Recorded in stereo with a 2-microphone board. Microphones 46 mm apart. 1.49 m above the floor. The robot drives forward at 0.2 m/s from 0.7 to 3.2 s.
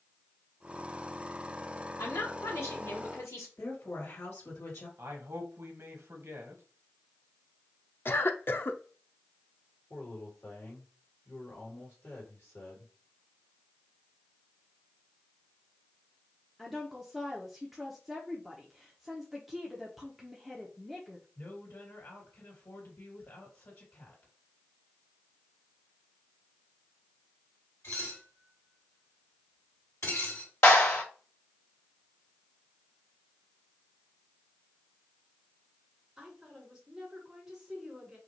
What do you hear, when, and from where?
2.0 s a woman speaking: 90° left, 1.5 m; by 3.5 s 80° left, 1.5 m
3.6 s a woman speaking: 80° left, 2.5 m
5.0 s a man speaking: 65° right (ahead or behind), 1.5 m
8.1 s a cough: 50° left (ahead or behind), 0.6 m
9.9 s a man speaking: 70° left (ahead or behind), 2 m
16.6 s a woman speaking: 5° right (ahead or behind), 0.8 m
21.4 s a woman speaking: 75° left (ahead or behind), 2.5 m
27.8 s dishes clattering: 75° left (ahead or behind), 2.5 m
30.6 s a clap: 75° left (ahead or behind), 2.5 m
36.2 s a woman speaking: 15° right (ahead or behind), 1.9 m